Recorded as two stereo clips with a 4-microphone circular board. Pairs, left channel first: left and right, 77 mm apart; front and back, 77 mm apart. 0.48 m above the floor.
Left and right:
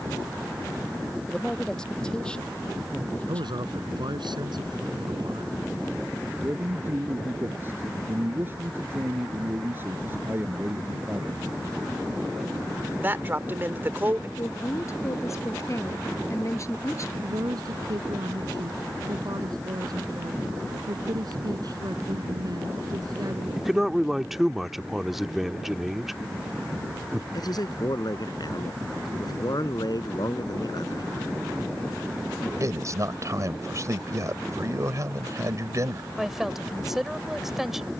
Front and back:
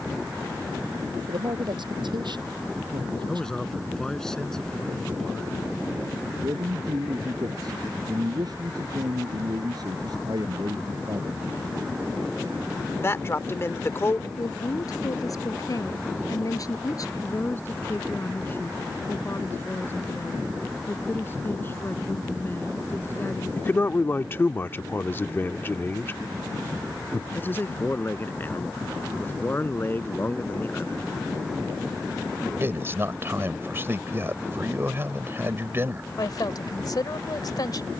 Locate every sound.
1.3 s a man speaking: 170° left; by 4.0 s 160° left
3.3 s a man speaking: 80° right
6.4 s a man speaking: 150° right
13.0 s a man speaking: 40° right
14.4 s a woman speaking: 40° left
17.2 s a woman speaking: 60° right
23.6 s a man speaking: 10° right
27.3 s a man speaking: 65° left
32.6 s a man speaking: 125° right
36.2 s a woman speaking: 5° right